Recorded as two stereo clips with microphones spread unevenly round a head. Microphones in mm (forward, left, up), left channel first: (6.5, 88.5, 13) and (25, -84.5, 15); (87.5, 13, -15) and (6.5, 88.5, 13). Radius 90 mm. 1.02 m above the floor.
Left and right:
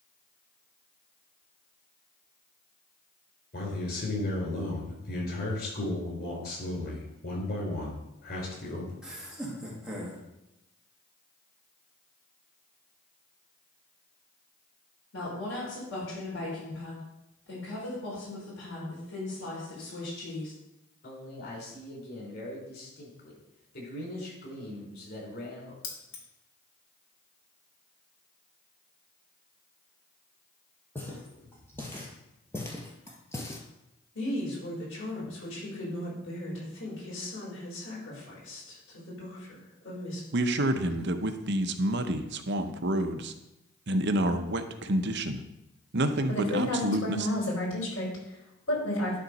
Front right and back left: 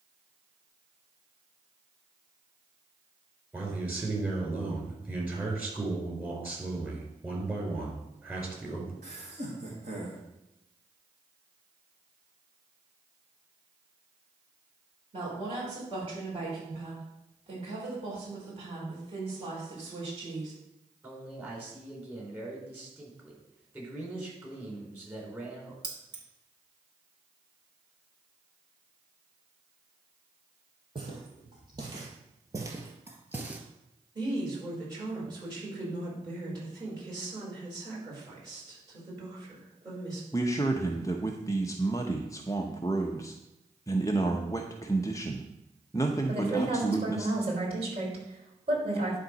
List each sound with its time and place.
3.5 s a man speaking: 65° left, 4.5 m
9.0 s laughter: 170° right, 2 m
15.1 s a woman speaking: 100° left, 4 m
21.0 s a man speaking: 65° left, 4.5 m
25.8 s keys jangling: 90° left, 2.5 m
30.9 s footsteps: 175° left, 2 m; by 33.6 s 155° left, 1.1 m
34.1 s a woman speaking: 85° left, 5.5 m
40.3 s a man speaking: 110° right, 0.7 m
46.3 s a woman speaking: 105° left, 4.5 m